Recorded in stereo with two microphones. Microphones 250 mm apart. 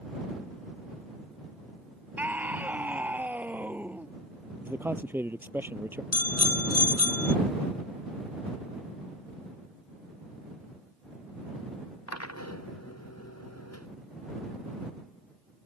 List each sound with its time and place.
2.2 s a scream: 5° right (ahead or behind)
4.6 s a man speaking: 10° right (ahead or behind)
6.1 s a bicycle bell: 75° left (ahead or behind)
12.1 s a drill: 85° left